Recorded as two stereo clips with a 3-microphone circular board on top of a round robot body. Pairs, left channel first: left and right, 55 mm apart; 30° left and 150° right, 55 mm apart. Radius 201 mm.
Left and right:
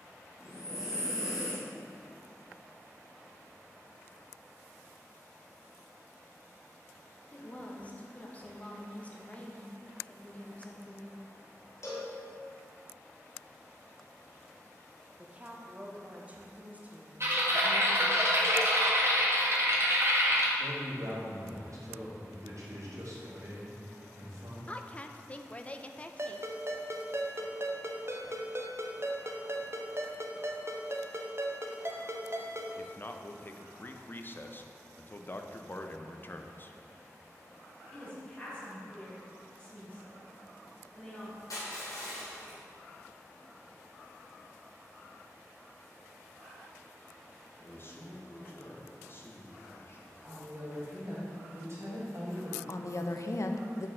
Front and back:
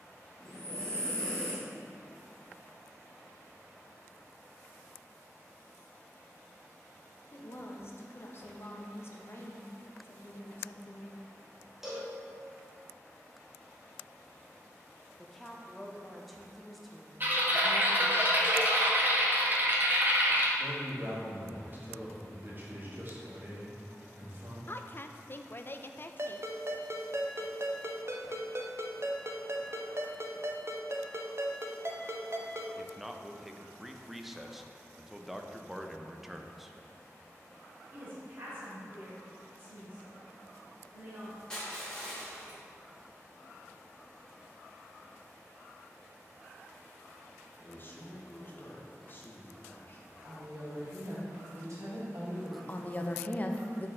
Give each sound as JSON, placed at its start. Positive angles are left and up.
{"t": 0.4, "sound": "breathing", "azimuth_deg": 95, "distance_m": 1.6}
{"t": 7.3, "sound": "a woman speaking", "azimuth_deg": 35, "distance_m": 1.1}
{"t": 11.8, "sound": "a cowbell", "azimuth_deg": 125, "distance_m": 1.4}
{"t": 15.2, "sound": "a woman speaking", "azimuth_deg": -55, "distance_m": 1.0}
{"t": 17.2, "sound": "typing on a keyboard", "azimuth_deg": -110, "distance_m": 1.4}
{"t": 20.6, "sound": "a man speaking", "azimuth_deg": -100, "distance_m": 1.7}
{"t": 24.7, "sound": "a woman speaking", "azimuth_deg": 35, "distance_m": 0.5}
{"t": 26.2, "sound": "a ringtone", "azimuth_deg": -120, "distance_m": 0.8}
{"t": 32.8, "sound": "a man speaking", "azimuth_deg": 125, "distance_m": 0.6}
{"t": 37.9, "sound": "a woman speaking", "azimuth_deg": 160, "distance_m": 2.0}
{"t": 41.5, "sound": "crushing", "azimuth_deg": 110, "distance_m": 2.0}
{"t": 47.6, "sound": "a man speaking", "azimuth_deg": 65, "distance_m": 1.3}
{"t": 50.2, "sound": "a woman speaking", "azimuth_deg": -130, "distance_m": 2.0}
{"t": 52.7, "sound": "a woman speaking", "azimuth_deg": 85, "distance_m": 0.6}